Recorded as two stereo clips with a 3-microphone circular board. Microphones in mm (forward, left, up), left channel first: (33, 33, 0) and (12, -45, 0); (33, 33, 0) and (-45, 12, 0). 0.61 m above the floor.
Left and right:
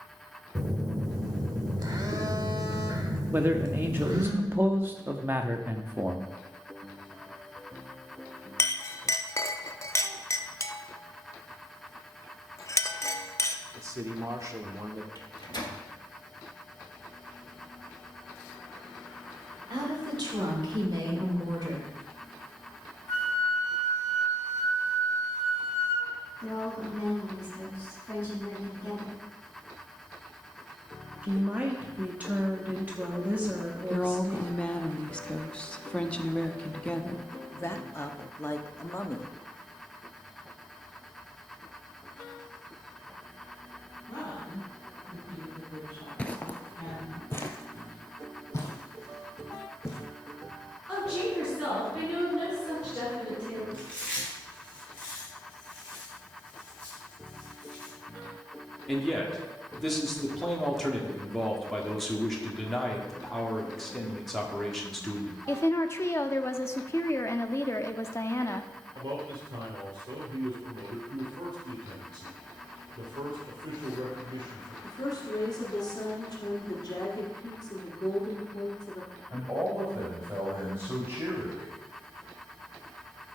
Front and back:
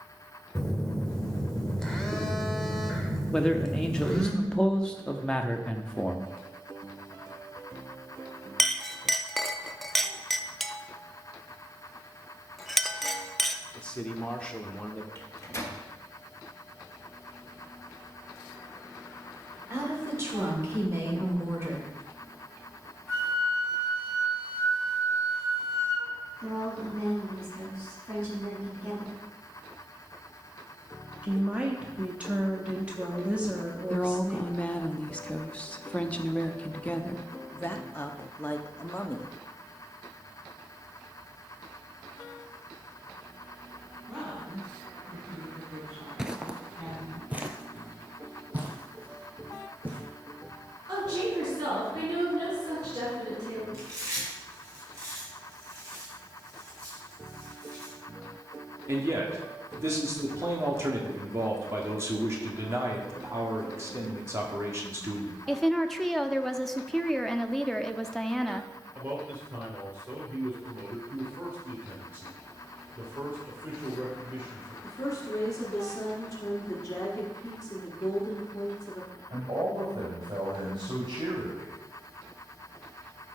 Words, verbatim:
Whether an angel is composed of matter and form. The city marshal wanted. Out of the trunk he made a mortar. There are all good men in this house, French and men together. He might be turned into a lizard. They're all gone mad on these coasts, French and American together. Wrapped up like a mummy. Oh, Jane herself, we know no such definite tale. And yet, this is the plain alternative involved by those who wish to deny it the power of extending its operations to it. If in our trio there was a superior and a leader, it was Diana. About this time also, he was promoted to the first lieutenancy, the first official recognition. The first rays of the sun turned the jagged peaks into golden points of a... And all of them fell in so cheerily.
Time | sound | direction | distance
0.6 | a phone buzzing | 70° right | 1.2 m
3.3 | a man speaking | 60° right | 0.7 m
8.6 | a clink | 105° left | 0.5 m
13.8 | a man speaking | 60° right | 1.0 m
15.2 | a microwave | 65° left | 1.3 m
19.7 | a woman speaking | 115° right | 2.5 m
23.1 | a flute | 135° left | 5 m
26.4 | a woman speaking | 135° left | 4.5 m
31.2 | a woman speaking | 130° right | 1.0 m
33.9 | a woman speaking | 40° left | 0.6 m
37.5 | a woman speaking | 50° left | 0.8 m
44.1 | a woman speaking | 120° left | 4.5 m
46.2 | footsteps | 125° left | 0.6 m
50.9 | a woman speaking | 155° left | 5 m
53.7 | chewing | 150° left | 5 m
58.9 | a man speaking | 160° left | 1.6 m
65.5 | a woman speaking | 100° left | 0.7 m
69.0 | a man speaking | 100° right | 1.9 m
74.8 | a woman speaking | 55° left | 1.4 m
79.3 | a man speaking | 170° right | 3 m